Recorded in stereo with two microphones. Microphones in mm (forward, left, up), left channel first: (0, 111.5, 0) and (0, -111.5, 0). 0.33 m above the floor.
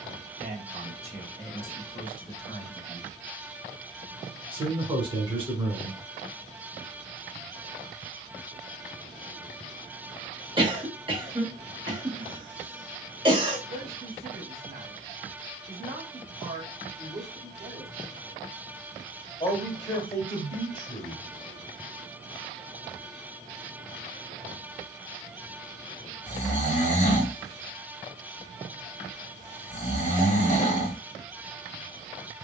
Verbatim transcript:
and on it too. And he goes to the triangle again. Soon the host enters the room. Are we careful to be true?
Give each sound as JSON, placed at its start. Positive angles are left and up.
{"t": 0.4, "sound": "a man speaking", "side_deg": -40, "distance_m": 1.8}
{"t": 4.5, "sound": "a man speaking", "side_deg": -20, "distance_m": 1.3}
{"t": 10.6, "sound": "a cough", "side_deg": -25, "distance_m": 1.4}
{"t": 13.7, "sound": "a man speaking", "side_deg": -45, "distance_m": 1.4}
{"t": 17.0, "sound": "a man speaking", "side_deg": -25, "distance_m": 1.5}
{"t": 19.4, "sound": "a man speaking", "side_deg": 20, "distance_m": 1.3}
{"t": 26.3, "sound": "snoring", "side_deg": 35, "distance_m": 0.8}